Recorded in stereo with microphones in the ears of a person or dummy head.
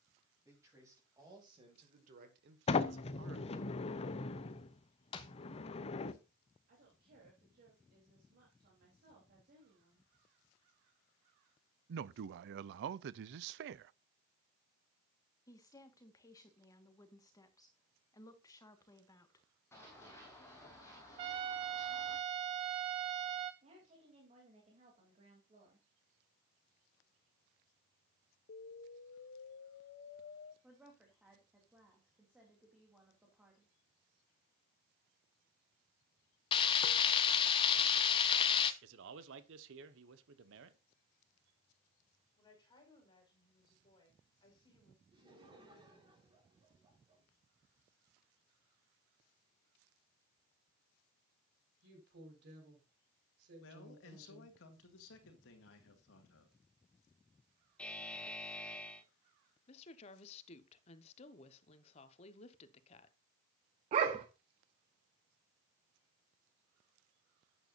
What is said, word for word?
They traced all sin to the direct influence of art. I don't care if the joke is as much on myself as anyone. Nor do I allow that it is fair. He stamped impatiently on the wooden steps and looked sharply about. They aren't taking in more than they can help on the ground floor. When Rufford had at last consented to be one of the party. Is it always like this here? He whispered to Merritt. When I try to imagine him as a boy, I see him with... You poor devil. Said well, and so I come to the second thing I have thought of. Mister Jarvis stooped, and still whistling softly, lifted the cat.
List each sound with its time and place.
0.5 s a man speaking: 15° right (ahead or behind), 4 m; by 3.7 s 50° right (ahead or behind), 2 m
2.7 s a sliding door: 30° left (ahead or behind), 0.7 m
5.1 s a clap: 30° left (ahead or behind), 1.0 m
6.7 s a woman speaking: 50° right (ahead or behind), 3.5 m
11.9 s a man speaking: 60° right (ahead or behind), 0.5 m
15.5 s a woman speaking: 20° left (ahead or behind), 1.5 m
19.7 s running footsteps: 10° left (ahead or behind), 5 m; by 22.2 s 20° left (ahead or behind), 3.5 m
21.2 s a trumpet: 20° right (ahead or behind), 0.5 m
23.6 s a woman speaking: 35° right (ahead or behind), 3 m
28.5 s an explosion: 45° left (ahead or behind), 0.7 m
30.6 s a woman speaking: 5° right (ahead or behind), 2.5 m
36.5 s frying: 30° left (ahead or behind), 0.9 m
38.8 s a man speaking: 80° right, 1.2 m
42.4 s a woman speaking: 25° left (ahead or behind), 5 m
45.1 s laughter: 25° right (ahead or behind), 4 m
51.8 s a woman speaking: 70° right (ahead or behind), 5 m
53.6 s a man speaking: 65° left (ahead or behind), 2.0 m
57.8 s a buzzer: 5° left (ahead or behind), 1.2 m
59.7 s a woman speaking: 40° left (ahead or behind), 1.2 m
63.9 s a dog barking: 30° right (ahead or behind), 1.1 m